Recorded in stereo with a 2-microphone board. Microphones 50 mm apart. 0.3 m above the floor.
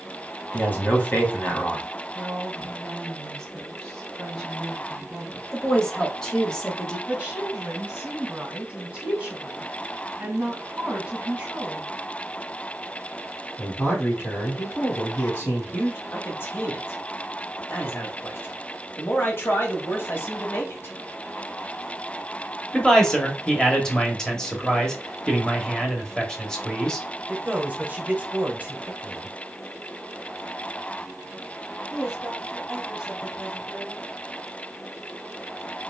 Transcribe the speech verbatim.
He has no faith in that rock. No, no one knows. There's friends who live pretty below. The boys help too, said the deacon. The children seem bright and teachable, and not hard to control. When Pod returned, he told them he had seen huge... Up in Tate? That is out of question. The more I try, the worse I seem to make it. Goodbye, sir, he added to my intense surprise, giving my hand an affectionate squeeze. It goes when she gets bored too quickly. He has gone forever, said the pleasant lady.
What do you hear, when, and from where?
0.5 s a man speaking: 35° left (ahead or behind), 1.9 m
2.1 s a woman speaking: 15° left (ahead or behind), 2.5 m
5.5 s a woman speaking: 15° left (ahead or behind), 1.4 m
7.1 s a woman speaking: 20° right (ahead or behind), 2.5 m
13.6 s a man speaking: 35° left (ahead or behind), 1.9 m
16.1 s a man speaking: 50° left (ahead or behind), 1.3 m
22.7 s a man speaking: 15° left (ahead or behind), 1.0 m
27.3 s a man speaking: 30° right (ahead or behind), 1.0 m
31.9 s a woman speaking: 10° right (ahead or behind), 1.4 m